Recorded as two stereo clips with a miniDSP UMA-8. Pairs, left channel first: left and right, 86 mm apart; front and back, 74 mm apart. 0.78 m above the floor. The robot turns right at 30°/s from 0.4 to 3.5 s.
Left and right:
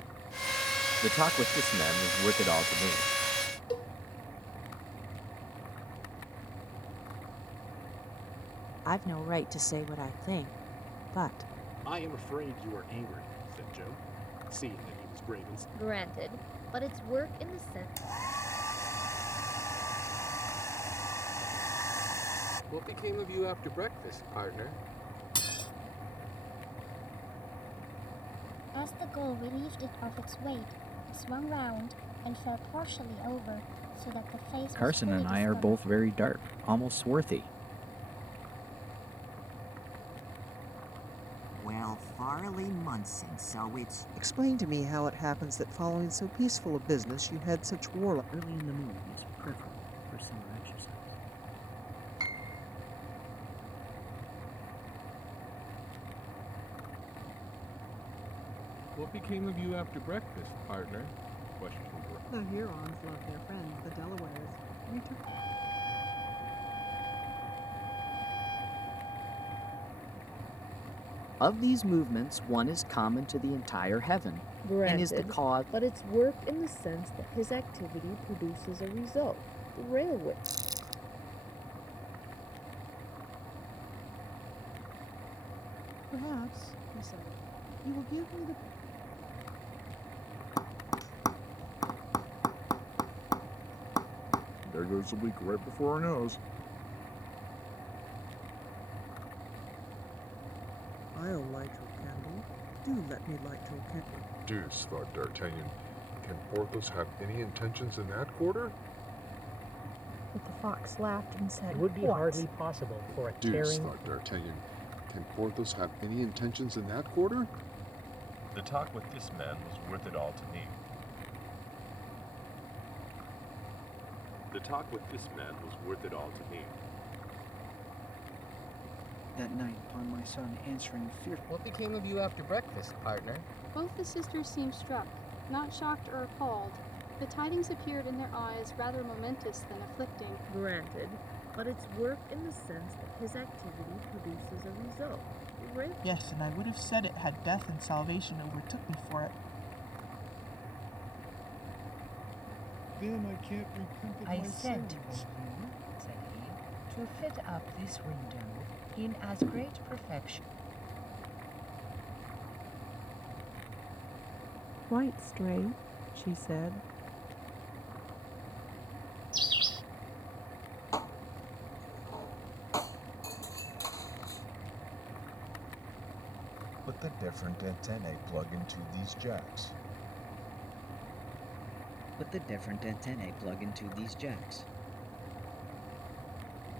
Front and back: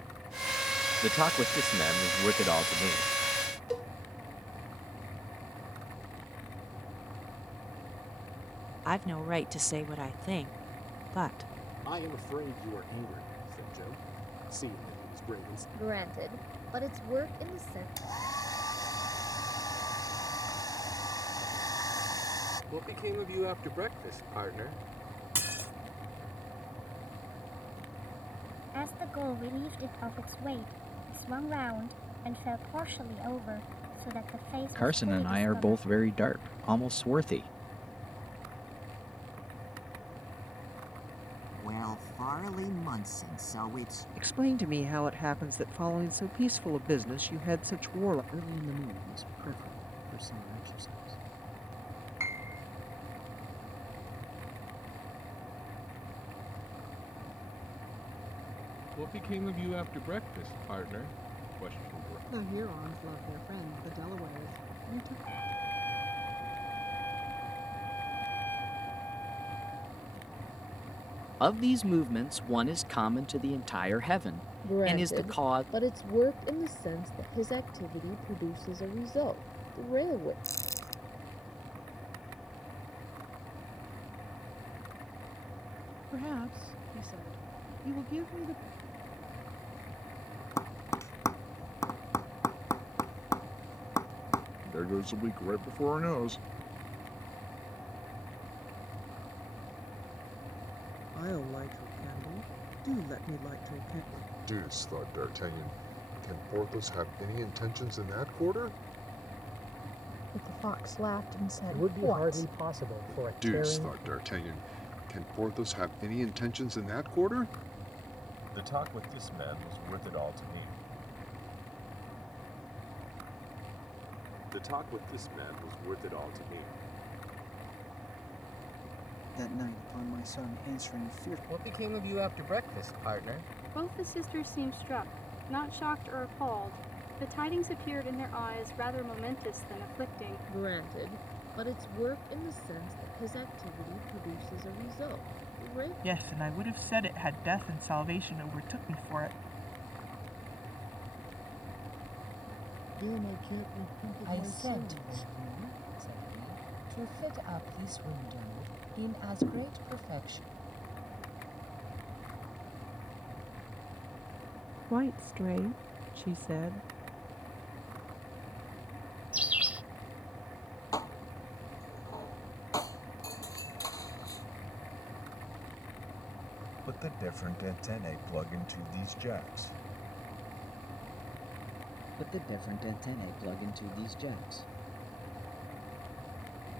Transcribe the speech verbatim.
The talk with this man was worth it all to me. I've no right to say what I think, but... I am afraid you are angry, said Joe, seeing that he was Ravens. Granted, but it's work in the sense... What became of you after breakfast, partner? As the gull relieved it of its weight, it swung round and fell partially over, so that the face was Carson and I are both very dark, almost swarthy. Well, Farley Munson, so it's... Explain to me how it happens that following so peaceful a business, you had such warlike... Early in the morning is perfect for summer exercise. What became of you after breakfast, partner? Questioned Brooke. The Hurons loved their friends, the Delawares. We took... Of these movements, one is common to the entire heaven, Granted, and is the cause... But it's work in the sense that his activity produces a result, the railway. Perhaps, he said, you will give me the... There goes a week right before our nose. I'll light your candle. Do let me light your candle. Deuce, thought D'Artagnan. Can Porthos have any intentions in that quarter? But the fox laughed and said, It would be what? hardly possible for a Deuce, caring... thought D'Artagnan. Can Porthos have any intentions in that quarter? The talk with this man was worth it all to me. The talk with this man was worth it all to me. That night, upon my son answering fearful... What became of you after breakfast, partner? Both the sisters seemed struck, not shocked or appalled. The tidings appeared in their eyes rather momentous than afflicting. Granted, but it's work in the sense that his activity produces a result. Right? Yes, and I would have said it had death and salvation overtook me for it. Then I can't repent of I my sent for you, said he, to fit up this window in as great perfection. Quite straight, she said. Put the different antennae plug into these jacks. Put the different antennae plug into these jacks.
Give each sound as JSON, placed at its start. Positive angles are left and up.
{"t": 1.0, "sound": "a man speaking", "azimuth_deg": -125}
{"t": 3.7, "sound": "a cowbell", "azimuth_deg": 95}
{"t": 8.8, "sound": "a woman speaking", "azimuth_deg": 95}
{"t": 11.8, "sound": "a man speaking", "azimuth_deg": 10}
{"t": 15.8, "sound": "a woman speaking", "azimuth_deg": 165}
{"t": 18.0, "sound": "a hair dryer", "azimuth_deg": 35}
{"t": 22.7, "sound": "a man speaking", "azimuth_deg": 135}
{"t": 25.4, "sound": "dishes clattering", "azimuth_deg": 120}
{"t": 28.7, "sound": "a woman speaking", "azimuth_deg": 115}
{"t": 34.8, "sound": "a man speaking", "azimuth_deg": -60}
{"t": 41.5, "sound": "a man speaking", "azimuth_deg": 35}
{"t": 44.2, "sound": "a woman speaking", "azimuth_deg": -120}
{"t": 48.3, "sound": "a man speaking", "azimuth_deg": 155}
{"t": 52.2, "sound": "a piano", "azimuth_deg": -130}
{"t": 59.0, "sound": "a man speaking", "azimuth_deg": 50}
{"t": 62.3, "sound": "a woman speaking", "azimuth_deg": 145}
{"t": 65.2, "sound": "a trumpet", "azimuth_deg": 60}
{"t": 71.4, "sound": "a man speaking", "azimuth_deg": 95}
{"t": 74.6, "sound": "a woman speaking", "azimuth_deg": 30}
{"t": 80.4, "sound": "crumpling", "azimuth_deg": -50}
{"t": 86.1, "sound": "a woman speaking", "azimuth_deg": 110}
{"t": 90.6, "sound": "tapping", "azimuth_deg": 45}
{"t": 94.7, "sound": "a man speaking", "azimuth_deg": 75}
{"t": 101.2, "sound": "a woman speaking", "azimuth_deg": 35}
{"t": 104.1, "sound": "a man speaking", "azimuth_deg": -155}
{"t": 110.3, "sound": "a woman speaking", "azimuth_deg": -30}
{"t": 111.7, "sound": "a man speaking", "azimuth_deg": -165}
{"t": 113.1, "sound": "a man speaking", "azimuth_deg": -95}
{"t": 118.5, "sound": "a man speaking", "azimuth_deg": -170}
{"t": 124.5, "sound": "a man speaking", "azimuth_deg": 160}
{"t": 129.4, "sound": "a man speaking", "azimuth_deg": 20}
{"t": 131.5, "sound": "a man speaking", "azimuth_deg": 135}
{"t": 133.8, "sound": "a woman speaking", "azimuth_deg": 60}
{"t": 140.5, "sound": "a woman speaking", "azimuth_deg": -25}
{"t": 146.0, "sound": "a woman speaking", "azimuth_deg": 115}
{"t": 152.9, "sound": "a man speaking", "azimuth_deg": 5}
{"t": 154.2, "sound": "a woman speaking", "azimuth_deg": -170}
{"t": 159.4, "sound": "a thud", "azimuth_deg": 10}
{"t": 164.9, "sound": "a woman speaking", "azimuth_deg": 135}
{"t": 169.3, "sound": "a bird", "azimuth_deg": -110}
{"t": 170.9, "sound": "dishes clattering", "azimuth_deg": 40}
{"t": 176.9, "sound": "a man speaking", "azimuth_deg": -50}
{"t": 182.2, "sound": "a man speaking", "azimuth_deg": 0}